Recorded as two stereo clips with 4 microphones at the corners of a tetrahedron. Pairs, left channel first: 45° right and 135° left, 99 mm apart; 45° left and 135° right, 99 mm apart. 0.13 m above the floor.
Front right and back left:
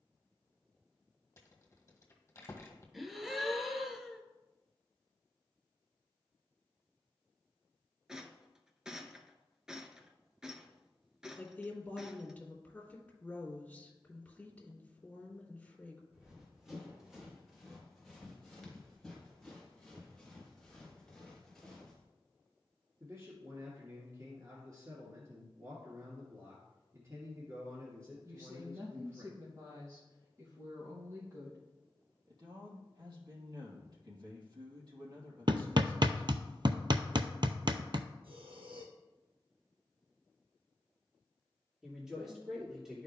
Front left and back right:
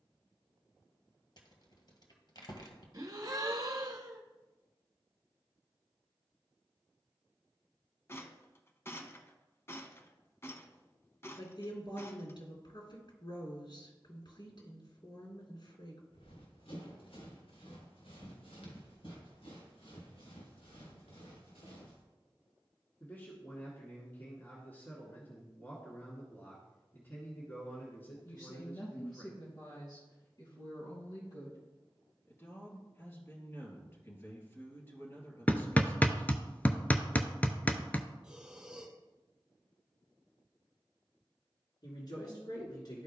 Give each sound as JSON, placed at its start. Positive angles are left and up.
{"t": 1.4, "sound": "a rattle", "azimuth_deg": 15, "distance_m": 1.6}
{"t": 2.9, "sound": "a gasp", "azimuth_deg": -140, "distance_m": 0.8}
{"t": 8.1, "sound": "a rattle", "azimuth_deg": 60, "distance_m": 0.6}
{"t": 11.4, "sound": "a woman speaking", "azimuth_deg": 30, "distance_m": 3.0}
{"t": 16.1, "sound": "running footsteps", "azimuth_deg": 55, "distance_m": 3.5}
{"t": 23.0, "sound": "a man speaking", "azimuth_deg": 100, "distance_m": 2.0}
{"t": 28.2, "sound": "a woman speaking", "azimuth_deg": 85, "distance_m": 3.0}
{"t": 32.3, "sound": "a man speaking", "azimuth_deg": 105, "distance_m": 2.5}
{"t": 35.5, "sound": "hammering", "azimuth_deg": 115, "distance_m": 0.6}
{"t": 38.2, "sound": "breathing", "azimuth_deg": 145, "distance_m": 1.8}
{"t": 41.8, "sound": "a man speaking", "azimuth_deg": 55, "distance_m": 2.5}